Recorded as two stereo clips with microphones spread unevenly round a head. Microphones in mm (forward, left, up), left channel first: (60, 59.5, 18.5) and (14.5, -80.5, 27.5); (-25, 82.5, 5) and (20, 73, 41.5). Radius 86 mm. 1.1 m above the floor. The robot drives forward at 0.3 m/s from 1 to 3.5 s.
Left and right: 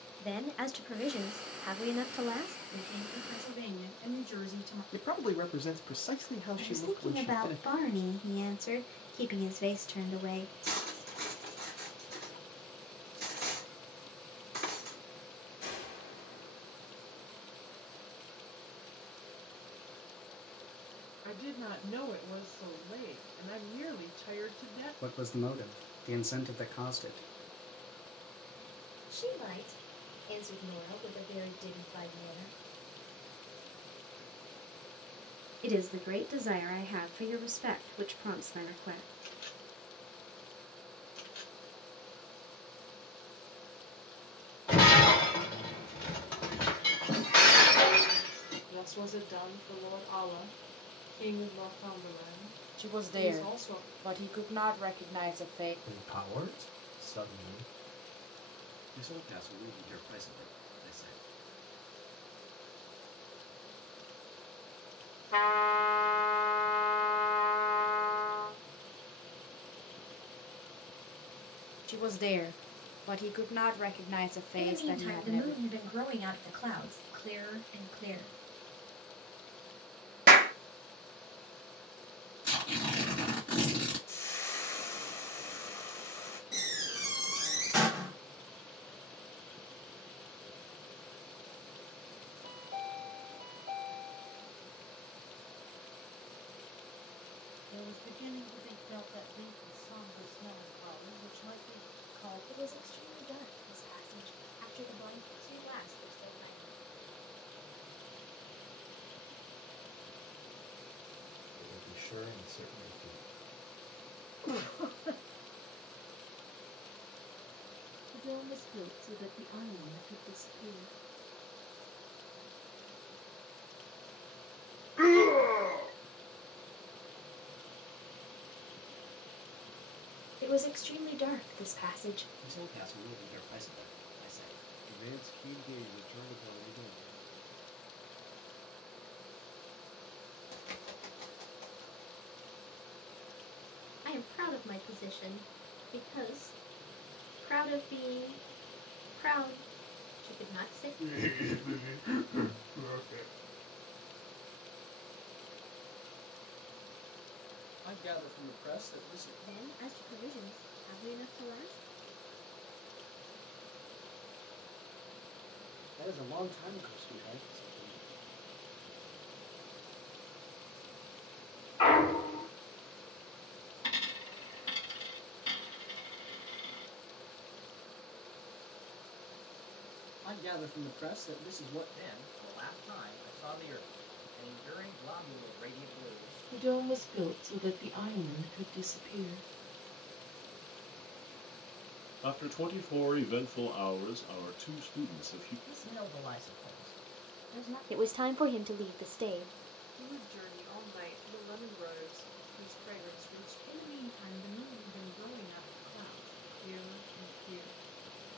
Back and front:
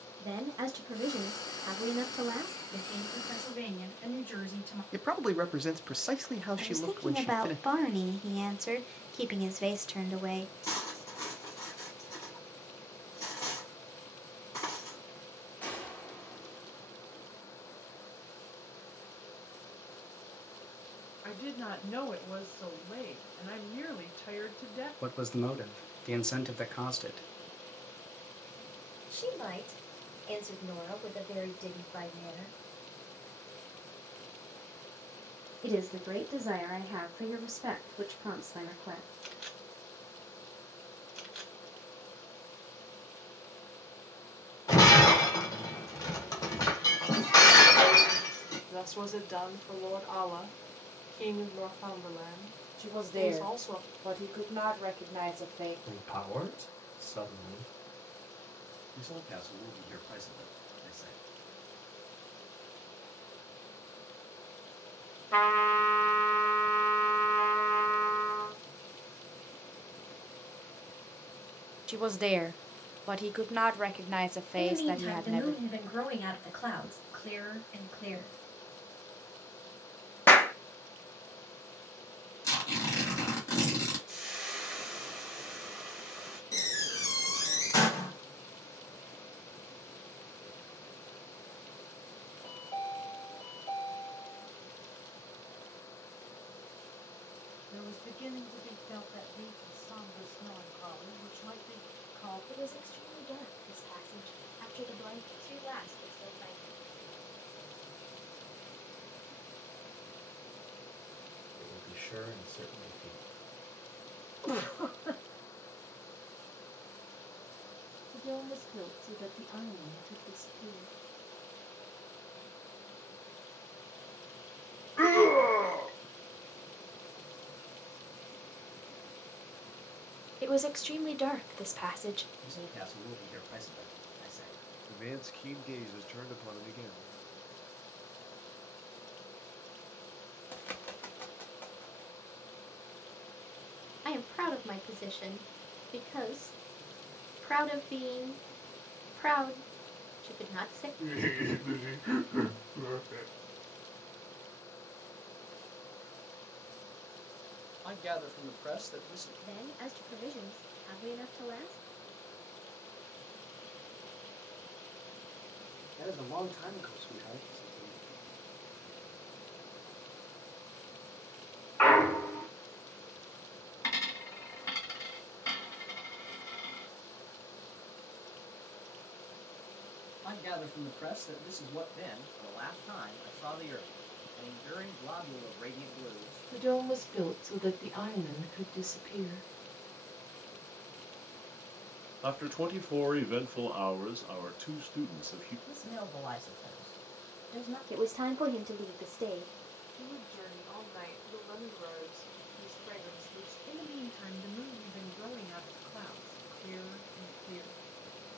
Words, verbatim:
Then, as to provisions, have we enough to last? We think for Pennsylvania and New Jersey tomorrow. It probably represents precisely how she looked when she finished. I was thinking about Barney, he answered, keeping his face turned away. I did not know it was so late, and I'm nearly tired to death. What was the motive? The incentive that caused it? She might, answered Nora with a very dignified manner. It is the great desire I have for your respect which prompts my request. Thus was it done for Lord Allah, King of Northumberland. She was there, also, but he could not recognize a fate. Empowered? Suddenly. Miss Oldcastle will be here presently, I said. She was there, but he could not recognize a face that he had never. The moon had been growing out of the clouds, clearer and clearer. There was beginning to be felt that deep and somber melancholy which might be called. It was extremely dark, this passage, after the blank two last were so vibrant. It will be sure and certain defeat. The dome was built so that the island could disappear. It was extremely dark, this passage. Miss Oldcastle will be here presently, I said. The man's keen gaze was turned upon him again. I am proud of my position, because... proud of being... proud... She could not say... I gather from the press that this... Then, as to provisions, have we enough to last? That is a long time ago, sweetheart, said I gather from the press that this is what then, for the last time, I saw the earth, an enduring globule of radiant blues. The dome was built so that the island could disappear. After twenty-four eventful hours, our two students have... He smelled well, I suppose. There's not... It was time for him to leave the stage. He would journey all night to the London roads, whose fragrance reached. In the meantime, the moon had been growing out of the clouds, clearer and clearer.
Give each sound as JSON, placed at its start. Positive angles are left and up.
{"t": 0.2, "sound": "a woman speaking", "azimuth_deg": -20, "distance_m": 0.7}
{"t": 2.7, "sound": "a woman speaking", "azimuth_deg": 125, "distance_m": 1.7}
{"t": 4.9, "sound": "a man speaking", "azimuth_deg": 110, "distance_m": 0.6}
{"t": 6.6, "sound": "a woman speaking", "azimuth_deg": 85, "distance_m": 0.8}
{"t": 10.6, "sound": "cutlery clinking", "azimuth_deg": -140, "distance_m": 1.2}
{"t": 15.6, "sound": "a gunshot", "azimuth_deg": 105, "distance_m": 1.2}
{"t": 21.2, "sound": "a woman speaking", "azimuth_deg": 130, "distance_m": 1.1}
{"t": 25.0, "sound": "a man speaking", "azimuth_deg": 140, "distance_m": 0.8}
{"t": 29.1, "sound": "a woman speaking", "azimuth_deg": 135, "distance_m": 1.7}
{"t": 35.6, "sound": "a woman speaking", "azimuth_deg": -75, "distance_m": 0.7}
{"t": 39.2, "sound": "a camera shutter", "azimuth_deg": 100, "distance_m": 1.5}
{"t": 44.7, "sound": "breaking glass", "azimuth_deg": 155, "distance_m": 0.9}
{"t": 48.7, "sound": "a woman speaking", "azimuth_deg": 100, "distance_m": 1.3}
{"t": 52.8, "sound": "a woman speaking", "azimuth_deg": -45, "distance_m": 0.6}
{"t": 55.9, "sound": "a man speaking", "azimuth_deg": 140, "distance_m": 1.8}
{"t": 59.0, "sound": "a man speaking", "azimuth_deg": -145, "distance_m": 1.2}
{"t": 65.3, "sound": "a trumpet", "azimuth_deg": 120, "distance_m": 1.5}
{"t": 71.9, "sound": "a woman speaking", "azimuth_deg": 80, "distance_m": 0.5}
{"t": 74.6, "sound": "a woman speaking", "azimuth_deg": -175, "distance_m": 1.4}
{"t": 80.3, "sound": "a clap", "azimuth_deg": -150, "distance_m": 0.6}
{"t": 82.4, "sound": "tearing paper", "azimuth_deg": 155, "distance_m": 1.8}
{"t": 84.1, "sound": "frying", "azimuth_deg": 0, "distance_m": 0.6}
{"t": 86.5, "sound": "a door slam", "azimuth_deg": 165, "distance_m": 0.8}
{"t": 92.4, "sound": "a chime", "azimuth_deg": -145, "distance_m": 1.4}
{"t": 97.7, "sound": "a man speaking", "azimuth_deg": 145, "distance_m": 1.6}
{"t": 102.5, "sound": "a woman speaking", "azimuth_deg": 155, "distance_m": 1.5}
{"t": 105.3, "sound": "a woman speaking", "azimuth_deg": 140, "distance_m": 1.6}
{"t": 111.6, "sound": "a man speaking", "azimuth_deg": 130, "distance_m": 1.7}
{"t": 114.4, "sound": "a giggle", "azimuth_deg": 150, "distance_m": 1.1}
{"t": 118.1, "sound": "a woman speaking", "azimuth_deg": -145, "distance_m": 1.2}
{"t": 125.0, "sound": "a scream", "azimuth_deg": 155, "distance_m": 1.1}
{"t": 130.4, "sound": "a woman speaking", "azimuth_deg": 90, "distance_m": 1.0}
{"t": 132.4, "sound": "a man speaking", "azimuth_deg": -125, "distance_m": 0.9}
{"t": 134.9, "sound": "a man speaking", "azimuth_deg": 125, "distance_m": 0.6}
{"t": 140.5, "sound": "a bird", "azimuth_deg": 120, "distance_m": 1.0}
{"t": 144.1, "sound": "a woman speaking", "azimuth_deg": 95, "distance_m": 1.0}
{"t": 151.0, "sound": "laughter", "azimuth_deg": 150, "distance_m": 1.2}
{"t": 157.8, "sound": "a man speaking", "azimuth_deg": 85, "distance_m": 0.9}
{"t": 159.4, "sound": "a woman speaking", "azimuth_deg": 95, "distance_m": 1.5}
{"t": 166.0, "sound": "a man speaking", "azimuth_deg": -170, "distance_m": 1.2}
{"t": 171.8, "sound": "a clunk", "azimuth_deg": 130, "distance_m": 1.6}
{"t": 173.8, "sound": "a dropped coin", "azimuth_deg": 135, "distance_m": 2.0}
{"t": 180.2, "sound": "a man speaking", "azimuth_deg": 150, "distance_m": 1.7}
{"t": 181.9, "sound": "a man speaking", "azimuth_deg": 165, "distance_m": 1.5}
{"t": 186.5, "sound": "a woman speaking", "azimuth_deg": -150, "distance_m": 1.3}
{"t": 192.2, "sound": "a man speaking", "azimuth_deg": 80, "distance_m": 1.0}
{"t": 195.7, "sound": "a woman speaking", "azimuth_deg": 135, "distance_m": 1.9}
{"t": 197.9, "sound": "a woman speaking", "azimuth_deg": -50, "distance_m": 0.5}
{"t": 200.0, "sound": "a woman speaking", "azimuth_deg": -145, "distance_m": 1.4}
{"t": 203.7, "sound": "a woman speaking", "azimuth_deg": 120, "distance_m": 0.9}